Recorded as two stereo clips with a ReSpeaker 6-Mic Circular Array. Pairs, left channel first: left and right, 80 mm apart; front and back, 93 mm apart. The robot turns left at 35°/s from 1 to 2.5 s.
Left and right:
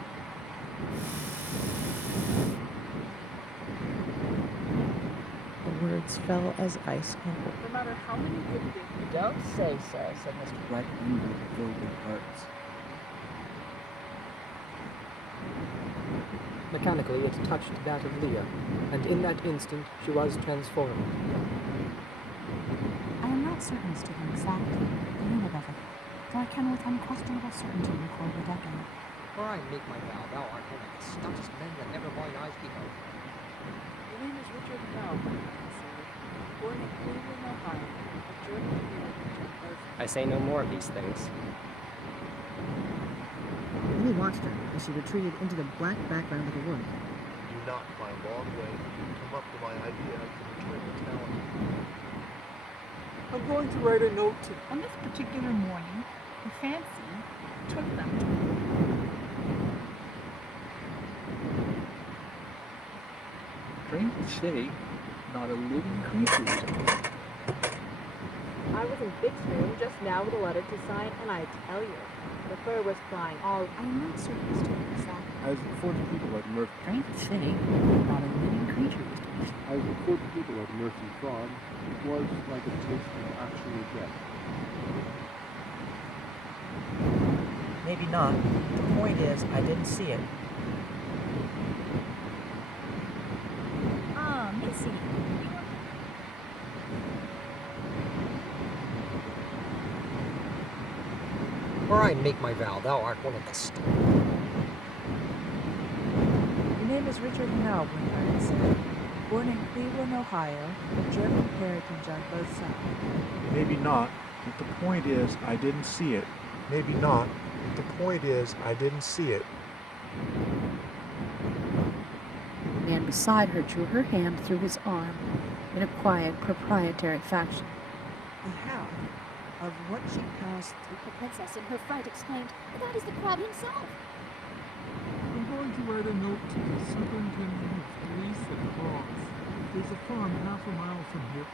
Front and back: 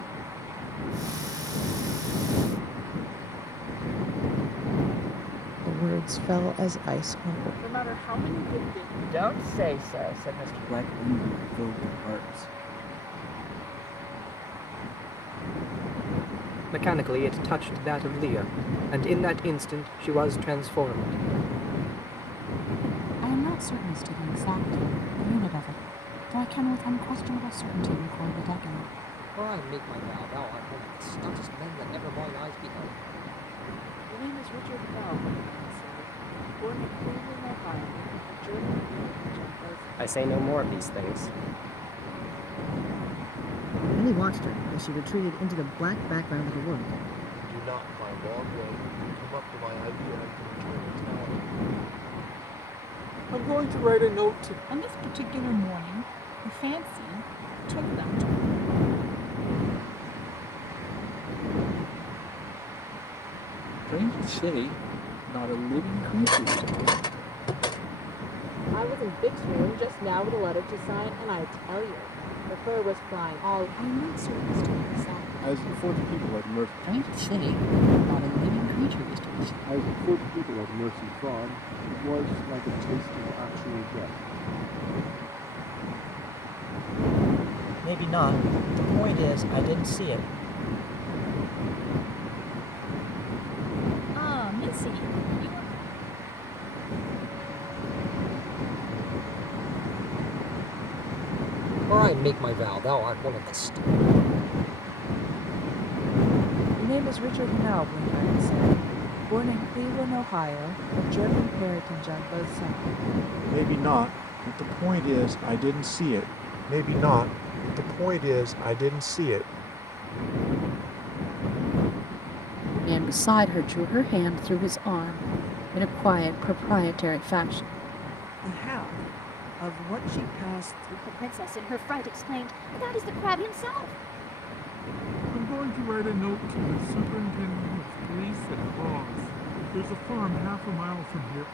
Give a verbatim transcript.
The words fell as ice crumbled. No matter how many good things you don't say so, said Mister Black anger filled their hearts. Mechanically, it touched that of Leah, and in that instant she was transformed. I am not certain as to the exact unit of it, though I can with unquestionable certainty record the decade. For I make my vow, thou art one of the stoutest men that ever mine eyes beheld. The name is Richard Bell, born in Cleveland, Ohio, a German American. I say no more of these things. Minnie watched her as she retreated into the black background of the wood. Do not my long way come up to my idea of eternality. I'm going to write a note to... On this particular morning, the fancy took them to... Strange to say, not a living creature. I was in Vic's room just now with a letter to sign, and I tell you, the fur was flying all... I'm not certain as to exactly. As the forty people at Mercy... Strange to say, not a living creature was to be seen. As the forty people at Mercy Farm, it was like a taste of actual death. Maybe not. The point is, I didn't see it. Ah, Missy. You were... Or I make my vow, thou art one of the st- Your name is Richard Hinault, Blinkhart said. Born in Cleveland, Ohio, of German parentage on both sides. Maybe not, but the point is, I didn't see it. Maybe not, but the point is, I didn't see it. The man beside her drew her hand through his arm in a quiet, proprietary fashion. And how? Of what she passed through. The princess, in her fright, exclaimed, "That is the crab himself!" I'm going to write a note to the superintendent of police at Cross. There's a farm half a mile from here.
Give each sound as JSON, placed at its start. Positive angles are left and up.
{"t": 5.7, "sound": "a woman speaking", "azimuth_deg": 150}
{"t": 7.6, "sound": "a woman speaking", "azimuth_deg": 45}
{"t": 9.0, "sound": "a woman speaking", "azimuth_deg": -105}
{"t": 10.7, "sound": "a man speaking", "azimuth_deg": -50}
{"t": 16.7, "sound": "a man speaking", "azimuth_deg": 95}
{"t": 23.2, "sound": "a woman speaking", "azimuth_deg": 35}
{"t": 29.4, "sound": "a man speaking", "azimuth_deg": 170}
{"t": 34.1, "sound": "a woman speaking", "azimuth_deg": 30}
{"t": 40.0, "sound": "a man speaking", "azimuth_deg": -20}
{"t": 44.0, "sound": "a man speaking", "azimuth_deg": -45}
{"t": 47.4, "sound": "a man speaking", "azimuth_deg": -175}
{"t": 53.3, "sound": "a man speaking", "azimuth_deg": -135}
{"t": 54.7, "sound": "a woman speaking", "azimuth_deg": -165}
{"t": 63.9, "sound": "a man speaking", "azimuth_deg": 15}
{"t": 65.8, "sound": "dishes clattering", "azimuth_deg": -30}
{"t": 68.7, "sound": "a woman speaking", "azimuth_deg": 155}
{"t": 73.8, "sound": "a woman speaking", "azimuth_deg": -5}
{"t": 75.4, "sound": "a man speaking", "azimuth_deg": -30}
{"t": 76.8, "sound": "a man speaking", "azimuth_deg": -155}
{"t": 79.7, "sound": "a man speaking", "azimuth_deg": -160}
{"t": 87.8, "sound": "a man speaking", "azimuth_deg": -30}
{"t": 94.2, "sound": "a woman speaking", "azimuth_deg": -25}
{"t": 101.9, "sound": "a man speaking", "azimuth_deg": 175}
{"t": 106.8, "sound": "a woman speaking", "azimuth_deg": -140}
{"t": 113.5, "sound": "a man speaking", "azimuth_deg": 155}
{"t": 116.7, "sound": "a man speaking", "azimuth_deg": 135}
{"t": 122.8, "sound": "a woman speaking", "azimuth_deg": -40}
{"t": 128.4, "sound": "a woman speaking", "azimuth_deg": -55}
{"t": 131.1, "sound": "a woman speaking", "azimuth_deg": -75}
{"t": 135.3, "sound": "a man speaking", "azimuth_deg": 110}